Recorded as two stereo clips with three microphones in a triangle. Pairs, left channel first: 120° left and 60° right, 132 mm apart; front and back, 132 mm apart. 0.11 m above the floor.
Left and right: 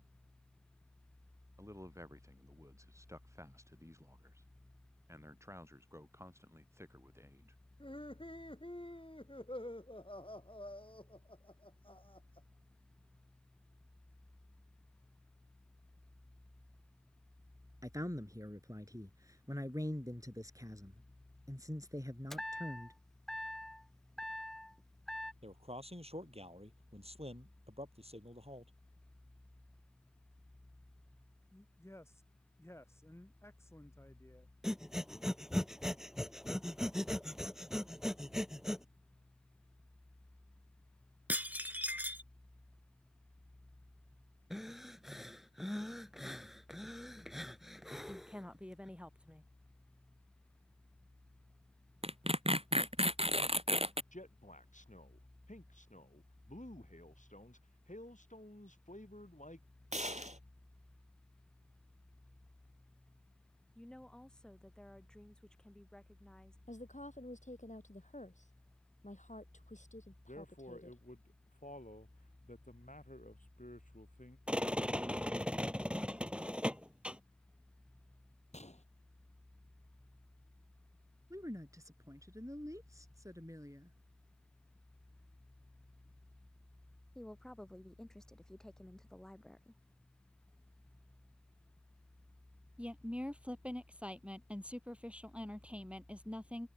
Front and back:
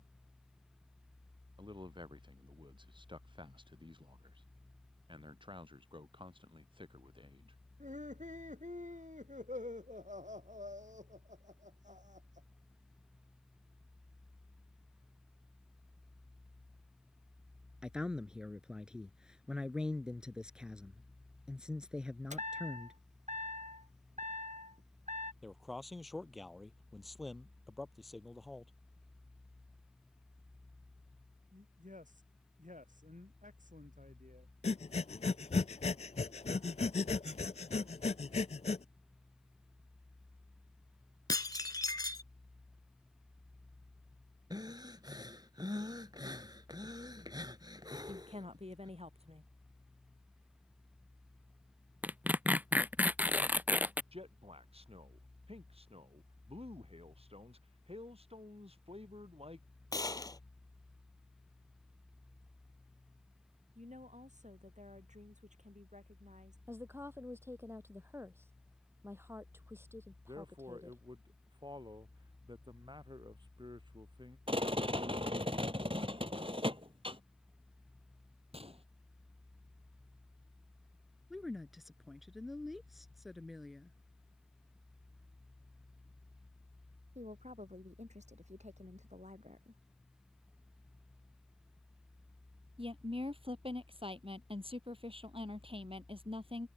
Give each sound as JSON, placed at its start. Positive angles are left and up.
{"t": 1.6, "sound": "a man speaking", "azimuth_deg": -125}
{"t": 7.8, "sound": "laughter", "azimuth_deg": 165}
{"t": 17.8, "sound": "a man speaking", "azimuth_deg": -100}
{"t": 22.3, "sound": "a chime", "azimuth_deg": -150}
{"t": 25.4, "sound": "a man speaking", "azimuth_deg": -90}
{"t": 31.5, "sound": "a man speaking", "azimuth_deg": -170}
{"t": 34.6, "sound": "breathing", "azimuth_deg": 25}
{"t": 41.3, "sound": "dishes clattering", "azimuth_deg": 0}
{"t": 44.5, "sound": "breathing", "azimuth_deg": -145}
{"t": 48.1, "sound": "a woman speaking", "azimuth_deg": -140}
{"t": 52.0, "sound": "tearing paper", "azimuth_deg": -100}
{"t": 54.1, "sound": "a man speaking", "azimuth_deg": 140}
{"t": 59.9, "sound": "a gunshot", "azimuth_deg": -55}
{"t": 63.8, "sound": "a woman speaking", "azimuth_deg": -155}
{"t": 66.7, "sound": "a woman speaking", "azimuth_deg": 110}
{"t": 70.3, "sound": "a man speaking", "azimuth_deg": 125}
{"t": 74.5, "sound": "a rattle", "azimuth_deg": -140}
{"t": 78.5, "sound": "a gunshot", "azimuth_deg": 145}
{"t": 81.3, "sound": "a woman speaking", "azimuth_deg": -95}
{"t": 87.2, "sound": "a woman speaking", "azimuth_deg": -155}
{"t": 92.8, "sound": "a woman speaking", "azimuth_deg": -140}